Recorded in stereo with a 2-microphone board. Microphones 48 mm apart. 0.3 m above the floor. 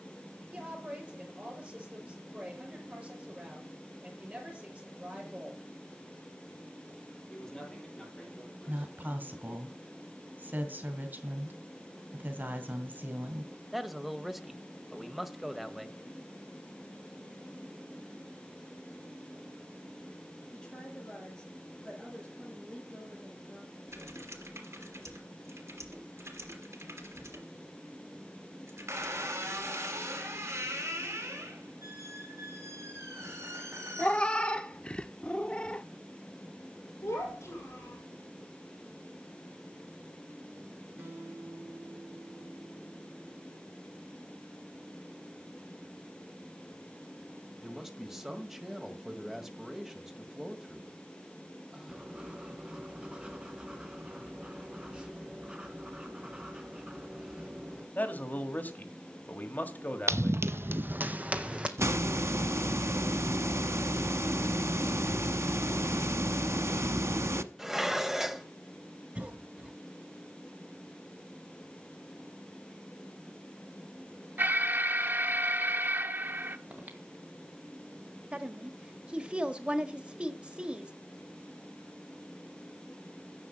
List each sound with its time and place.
0.5 s a woman speaking: 25° right (ahead or behind), 6.5 m
7.3 s a man speaking: 10° left (ahead or behind), 6 m
8.7 s a woman speaking: 40° right (ahead or behind), 2 m
13.7 s a man speaking: 5° right (ahead or behind), 1.1 m
20.5 s a woman speaking: 15° left (ahead or behind), 6.5 m
23.9 s typing on a keyboard: 80° right, 3 m
28.9 s a squeak: 80° right, 3.5 m
34.0 s a cat meowing: 20° left (ahead or behind), 0.5 m
37.0 s a child speaking: 70° left (ahead or behind), 6 m
41.0 s a guitar: 50° right (ahead or behind), 2.5 m
47.6 s a man speaking: 10° right (ahead or behind), 1.8 m
51.9 s writing: 20° right (ahead or behind), 2.5 m
58.0 s a man speaking: 40° left (ahead or behind), 1.4 m
60.1 s running footsteps: 70° right (ahead or behind), 0.7 m; by 61.7 s 25° right (ahead or behind), 1.1 m
61.8 s a hiss: 70° right (ahead or behind), 0.8 m
67.6 s dishes clattering: 10° right (ahead or behind), 1.0 m
69.2 s a cough: 30° right (ahead or behind), 1.5 m
74.4 s an alarm: 45° right (ahead or behind), 0.9 m
76.7 s breathing: 40° right (ahead or behind), 2.5 m
78.3 s a woman speaking: 20° right (ahead or behind), 1.0 m